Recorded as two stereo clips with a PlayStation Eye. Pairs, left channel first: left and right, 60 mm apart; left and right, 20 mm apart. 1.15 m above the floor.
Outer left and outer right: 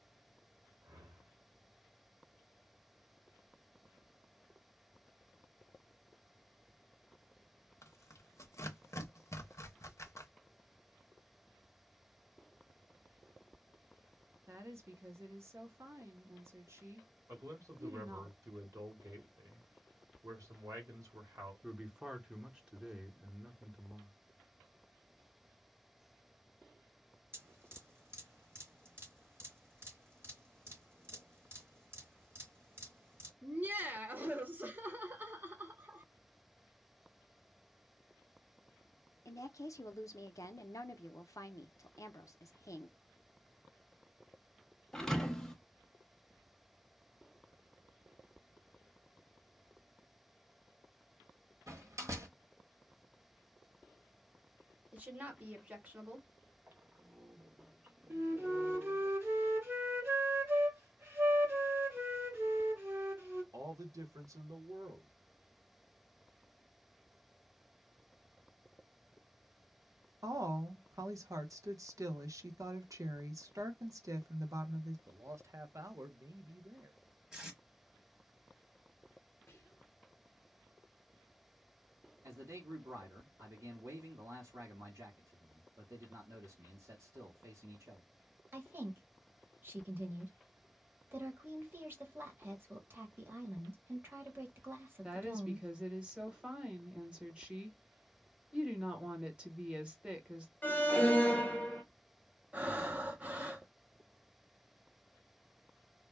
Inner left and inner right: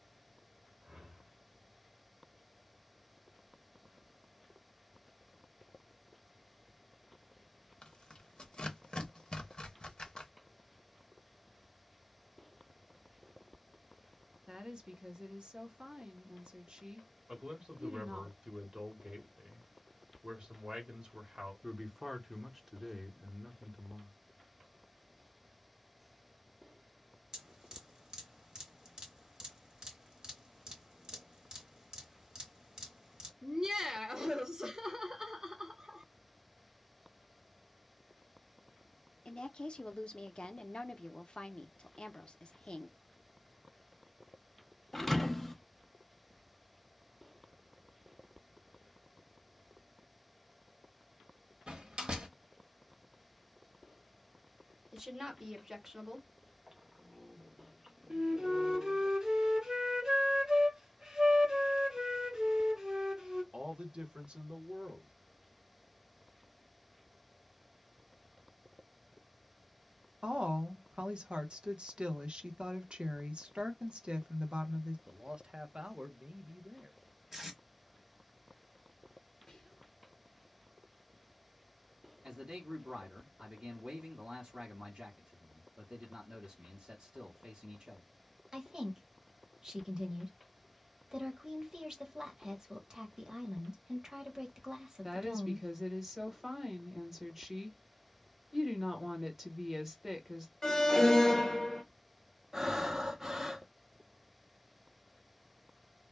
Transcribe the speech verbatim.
That is because it is so fine, answered she. A glimpse of the river not. through a dull gateway, where some wagons were housed, would be far too much today, and nothing tomorrow. Yes! In that case, you will lose me again, and none of you will find me till Ambrose is hanged. It should not be objectionable. All the difference in the world. All, Holly's heart stood still as she thought of Cherry, stark and stiff in the bottom of the... The lost half hour may be there. As the day grew brighter, I began waving the last rag of my jacket to them, but they did not notice me and sat still, facing each other. I think, she continued, that our queen fears the Flatheads will attack the island and try to break the glass of that the dome. That is because it is so fine, answered she. You do not want it to be as thick as...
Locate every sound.
0.8 s a whoosh: 65° right (ahead or behind), 1.2 m
7.8 s tearing paper: 55° left (ahead or behind), 0.7 m
14.5 s a woman speaking: 50° right (ahead or behind), 0.7 m
17.3 s a man speaking: 60° right (ahead or behind), 1.1 m
21.6 s a man speaking: 15° right (ahead or behind), 0.9 m
27.3 s dripping: 45° right (ahead or behind), 1.3 m
33.4 s laughter: 30° right (ahead or behind), 0.7 m
39.2 s a woman speaking: 70° left (ahead or behind), 0.6 m
44.9 s a thud: 5° left (ahead or behind), 0.5 m
51.7 s a door slam: 60° right (ahead or behind), 1.0 m
54.9 s a woman speaking: 25° right (ahead or behind), 1.0 m
56.7 s a squeak: 40° right (ahead or behind), 0.7 m
58.1 s a flute: 40° right (ahead or behind), 0.9 m
63.5 s a man speaking: 70° right (ahead or behind), 0.7 m
70.2 s a woman speaking: 70° right (ahead or behind), 0.7 m
75.1 s a man speaking: 55° right (ahead or behind), 0.5 m
77.3 s tape being pulled: 10° right (ahead or behind), 1.0 m
79.5 s whispering: 40° left (ahead or behind), 0.5 m
82.2 s a man speaking: 60° right (ahead or behind), 0.9 m
88.5 s a woman speaking: 40° right (ahead or behind), 1.0 m
95.0 s a woman speaking: 20° right (ahead or behind), 1.0 m
100.6 s an alarm: 25° left (ahead or behind), 0.7 m
102.5 s breathing: 25° right (ahead or behind), 0.6 m